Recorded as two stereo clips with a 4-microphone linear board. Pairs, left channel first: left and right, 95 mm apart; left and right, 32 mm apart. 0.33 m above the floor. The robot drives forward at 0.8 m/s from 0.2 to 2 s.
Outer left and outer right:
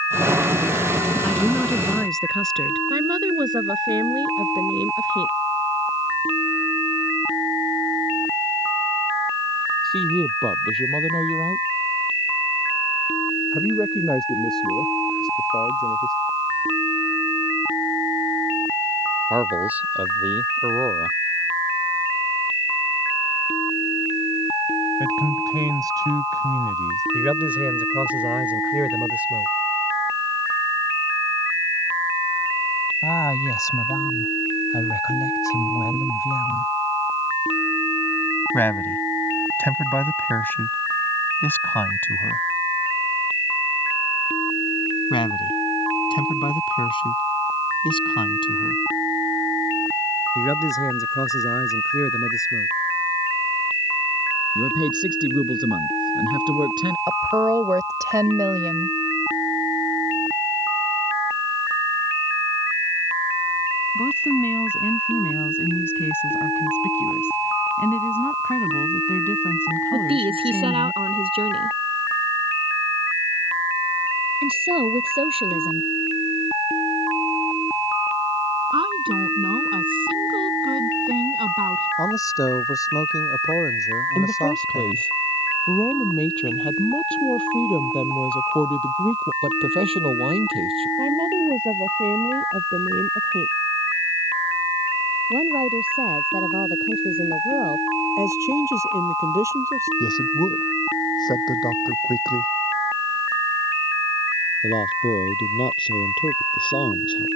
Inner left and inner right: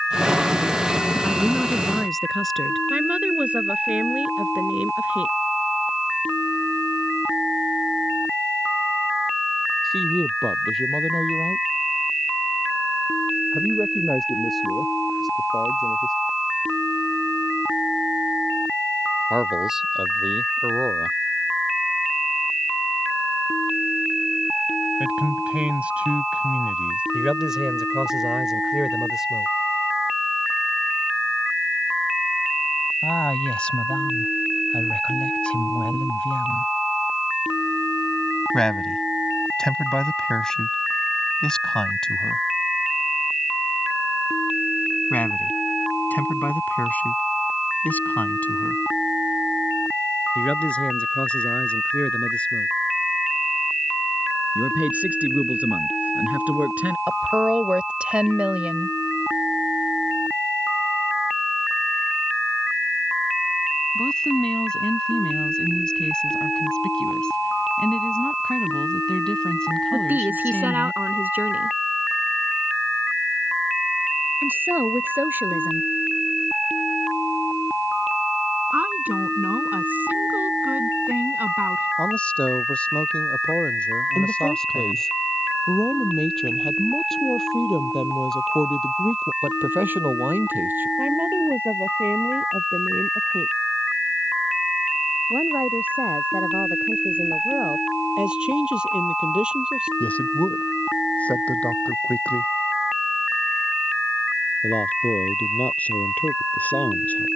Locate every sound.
1.2 s a woman speaking: 5° left (ahead or behind)
2.9 s a woman speaking: 45° right (ahead or behind)
9.8 s a woman speaking: 5° left (ahead or behind)
13.5 s a man speaking: 5° left (ahead or behind)
19.3 s a man speaking: 15° right (ahead or behind)
25.0 s a man speaking: 40° right (ahead or behind)
27.1 s a man speaking: 15° right (ahead or behind)
33.0 s a woman speaking: 35° left (ahead or behind)
38.5 s a man speaking: 20° left (ahead or behind)
45.1 s a man speaking: 65° left (ahead or behind)
50.4 s a man speaking: 35° left (ahead or behind)
54.5 s a man speaking: 50° right (ahead or behind)
57.1 s a woman speaking: 40° right (ahead or behind)
64.0 s a woman speaking: 25° left (ahead or behind)
69.9 s a woman speaking: 70° right (ahead or behind)
74.4 s a woman speaking: 80° right
78.7 s a woman speaking: 65° right (ahead or behind)
82.0 s a man speaking: 35° left (ahead or behind)
84.2 s a woman speaking: 10° left (ahead or behind)
89.4 s a man speaking: 80° right
91.0 s a woman speaking: 55° right (ahead or behind)
95.3 s a woman speaking: 70° right (ahead or behind)
98.2 s a man speaking: 30° right (ahead or behind)
100.0 s a man speaking: 45° left (ahead or behind)
104.6 s a man speaking: 55° left (ahead or behind)